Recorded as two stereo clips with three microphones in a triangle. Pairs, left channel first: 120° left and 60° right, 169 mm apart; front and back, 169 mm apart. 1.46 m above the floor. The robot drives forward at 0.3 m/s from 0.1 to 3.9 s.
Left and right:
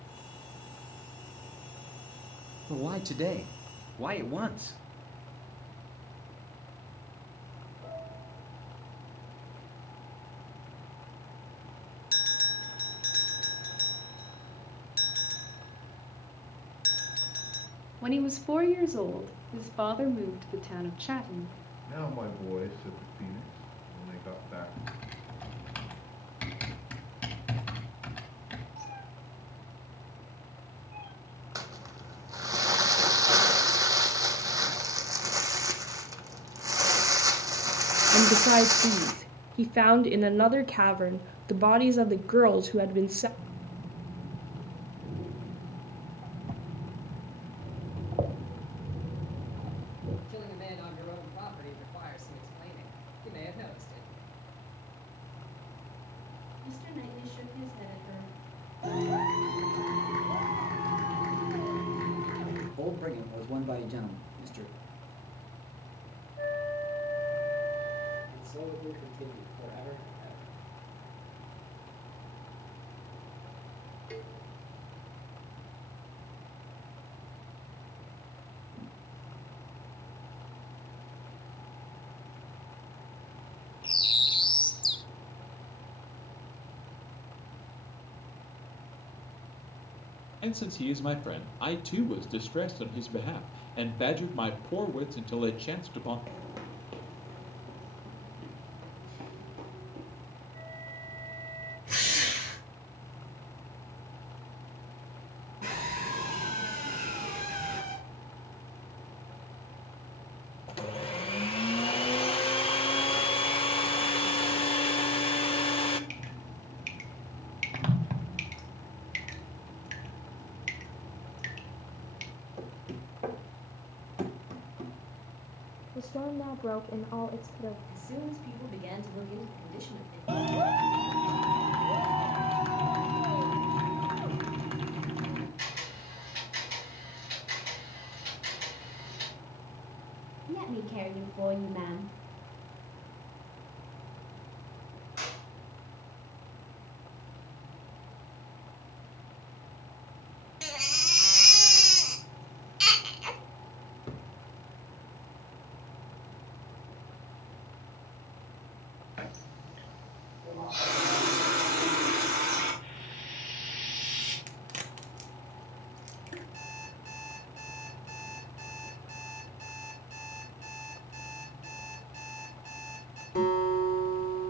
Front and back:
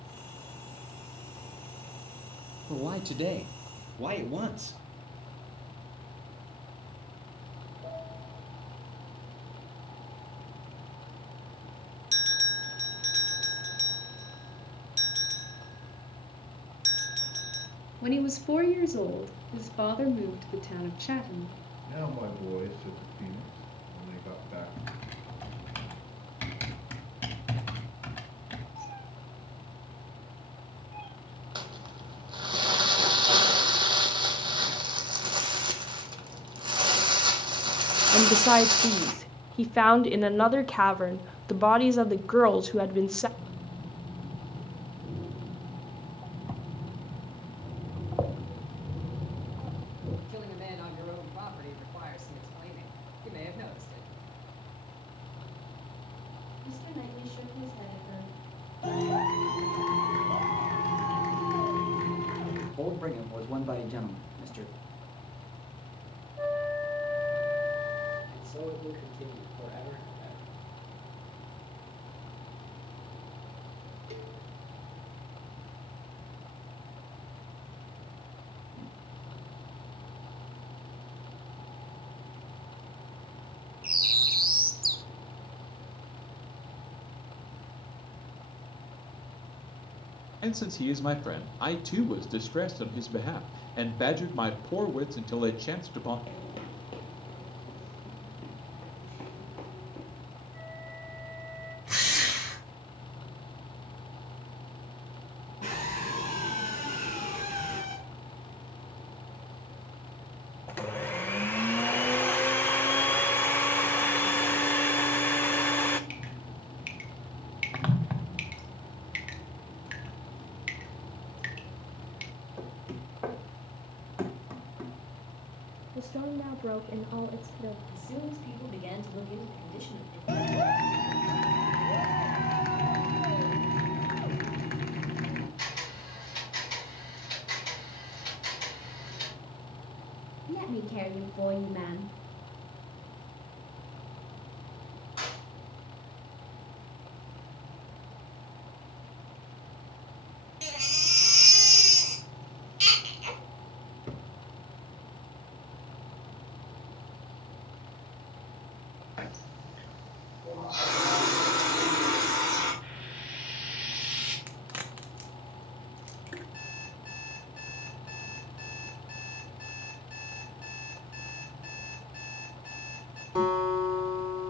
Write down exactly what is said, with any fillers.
But why today? Why at once? When he was four years old, his father moved to the town of Chatham. "Now, my boys," said the Phoenix, when they got back. And besides these, he found in another cavern the bodies of the girls who had been set. Killing a man on your own property requires some explaining. You may have noticed it. Mister Knightley shook his head at her. Old Brigham was won by a gentleman, Mister And so it will continue forever and ever. And since he is my friend, I too was distressed on his behalf, and badgered my poor wits until I chanced upon... The storm now broke in all its fury. As soon as people began to look into the condition of things. Let me carry him for you, ma'am.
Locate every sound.
2.7 s a man speaking: 115° right, 0.6 m; by 4.8 s 140° right, 0.8 m
7.8 s a piano: 140° right, 3.5 m
12.1 s a bell: 135° left, 1.3 m
18.0 s a woman speaking: 20° left, 1.1 m
21.9 s a man speaking: 160° right, 2.5 m
24.8 s typing on a keyboard: 55° left, 1.3 m
28.8 s a cat meowing: 50° right, 7 m
31.6 s crumpling: 125° right, 0.8 m
38.1 s a woman speaking: 85° right, 0.5 m
43.4 s breathing: 105° right, 0.7 m
50.3 s a man speaking: 150° left, 2.5 m
56.6 s a woman speaking: 60° right, 4 m
58.8 s a clap: 35° right, 2.5 m
62.8 s a man speaking: 80° right, 1.5 m
66.4 s a flute: 115° left, 2.5 m
68.3 s a man speaking: 85° right, 6.5 m
74.1 s a cowbell: 160° right, 1.1 m
78.7 s a thud: 50° right, 7 m
83.8 s a bird: straight behind, 0.5 m
90.4 s a man speaking: 65° left, 0.9 m
96.3 s footsteps: straight ahead, 1.7 m; by 100.4 s 80° right, 3.5 m
100.5 s a flute: 100° right, 2 m
101.9 s a drill: 95° right, 5 m
105.6 s a scream: 35° right, 6.5 m
110.7 s a blender: 75° left, 0.7 m
116.1 s dripping: 100° right, 1.1 m
122.6 s knocking: 105° right, 1.4 m
126.0 s a woman speaking: 175° right, 0.7 m
127.9 s a woman speaking: 35° right, 2 m
130.3 s a clap: 10° right, 0.9 m
135.6 s a camera shutter: 60° right, 7 m
140.5 s a woman speaking: 20° right, 0.9 m
145.2 s a clap: 55° right, 6.5 m
150.6 s a baby crying: 145° right, 1.4 m
154.1 s a thud: 165° left, 1.5 m
159.2 s a running tap: 65° right, 3.5 m
162.8 s frying: 100° right, 2.5 m
164.5 s a crack: 100° right, 1.0 m
166.5 s an alarm clock: 100° right, 3.5 m
173.3 s a guitar: 125° left, 3 m